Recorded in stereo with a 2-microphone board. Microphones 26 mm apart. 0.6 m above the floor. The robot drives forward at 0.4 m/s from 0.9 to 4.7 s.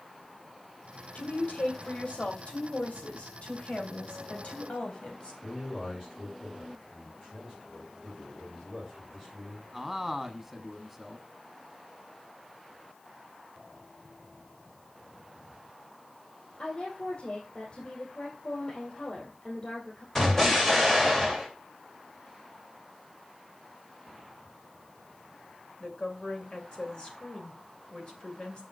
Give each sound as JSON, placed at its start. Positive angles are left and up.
{"t": 1.1, "sound": "a woman speaking", "side_deg": 70, "distance_m": 2.0}
{"t": 5.4, "sound": "a man speaking", "side_deg": 25, "distance_m": 3.0}
{"t": 9.7, "sound": "a man speaking", "side_deg": -5, "distance_m": 0.9}
{"t": 16.6, "sound": "a woman speaking", "side_deg": 45, "distance_m": 3.0}
{"t": 20.1, "sound": "an explosion", "side_deg": 15, "distance_m": 2.5}
{"t": 25.8, "sound": "a woman speaking", "side_deg": 35, "distance_m": 2.0}